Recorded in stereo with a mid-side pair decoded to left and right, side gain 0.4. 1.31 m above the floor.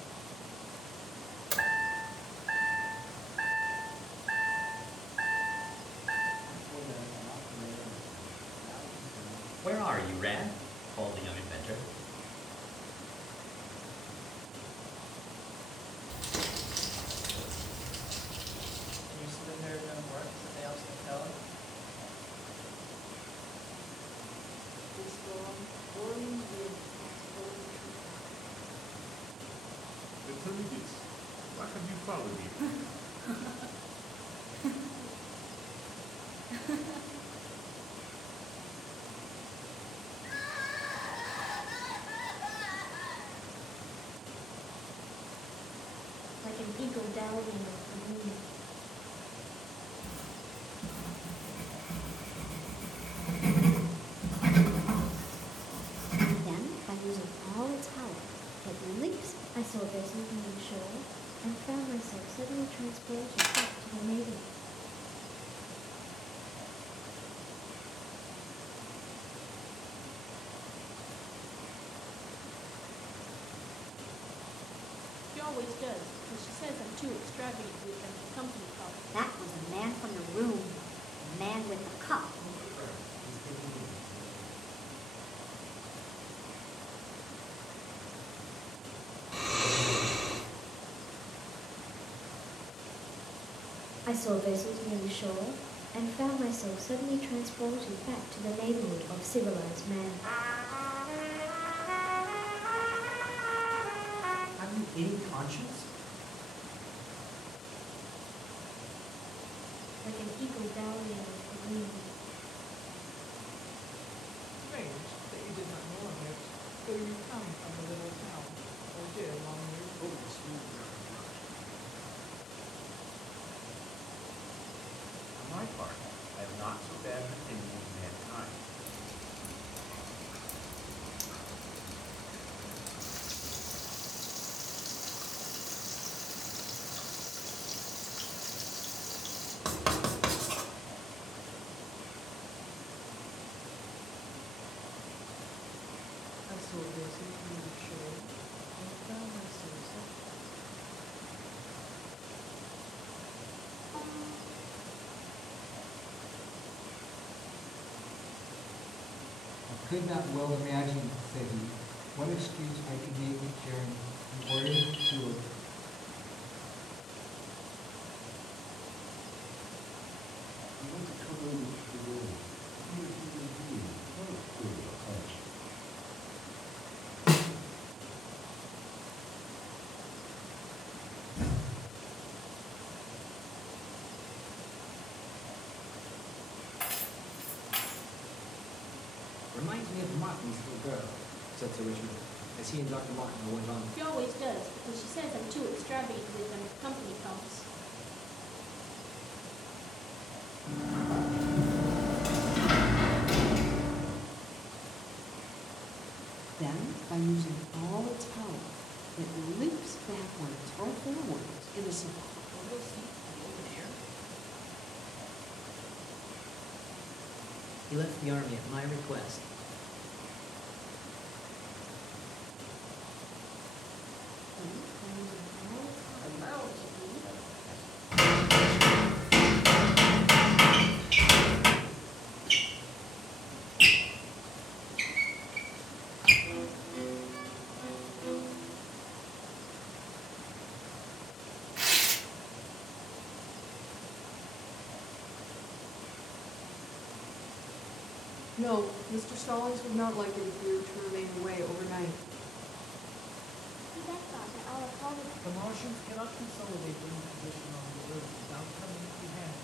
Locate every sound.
1.5 s a chime: 45° right, 0.8 m
6.4 s a man speaking: 5° left, 1.1 m
9.6 s a man speaking: straight ahead, 1.0 m
16.1 s crumpling: 70° right, 1.1 m
19.1 s a man speaking: 15° left, 1.0 m
25.0 s a woman speaking: 5° left, 0.9 m
30.3 s a man speaking: 40° right, 0.8 m
32.6 s laughter: 50° right, 0.6 m
40.2 s crying: 70° left, 0.8 m
46.4 s a woman speaking: 35° left, 0.8 m
50.0 s writing: 35° right, 0.9 m
56.4 s a woman speaking: 30° right, 0.5 m
59.5 s a woman speaking: 5° right, 0.5 m
63.4 s a camera shutter: 5° right, 0.6 m
75.3 s a woman speaking: 20° right, 0.5 m
79.1 s a woman speaking: 5° left, 0.7 m
82.4 s a man speaking: 65° right, 0.9 m
89.3 s snoring: 5° right, 0.8 m
94.1 s a woman speaking: 20° right, 0.8 m
100.2 s a trumpet: 20° right, 0.6 m
104.6 s a man speaking: 65° right, 1.1 m
110.0 s a woman speaking: 20° right, 0.8 m
114.6 s a woman speaking: 50° left, 0.6 m
120.0 s a man speaking: straight ahead, 0.6 m
125.4 s a man speaking: 10° left, 0.9 m
128.9 s dripping: 10° left, 1.0 m
133.0 s frying: 5° left, 1.0 m
139.7 s writing: 60° right, 0.8 m
146.5 s a woman speaking: 5° left, 0.9 m
153.9 s a piano: 10° left, 1.0 m
159.7 s a man speaking: 10° left, 1.1 m
164.4 s a bird: 20° left, 1.0 m
170.8 s a man speaking: 25° right, 0.9 m
177.3 s a snare drum: 65° left, 0.6 m
181.4 s an explosion: 45° left, 0.8 m
186.8 s keys jangling: 25° left, 0.8 m
189.5 s a man speaking: 15° left, 0.7 m
194.0 s a woman speaking: 40° right, 0.6 m
200.7 s a sliding door: 60° left, 0.7 m
206.6 s a woman speaking: 5° right, 0.6 m
212.5 s a man speaking: 30° right, 0.8 m
217.9 s a man speaking: 40° left, 0.6 m
224.6 s a woman speaking: 45° right, 0.6 m
226.2 s a man speaking: 10° left, 1.1 m
228.1 s hammering: 15° left, 0.9 m
230.7 s a squeak: 60° right, 0.9 m
236.4 s a violin: 35° right, 0.8 m
241.8 s tearing paper: 50° right, 0.6 m
248.6 s a woman speaking: 45° left, 0.5 m
253.9 s a woman speaking: 5° left, 0.8 m
255.4 s a man speaking: 35° left, 0.8 m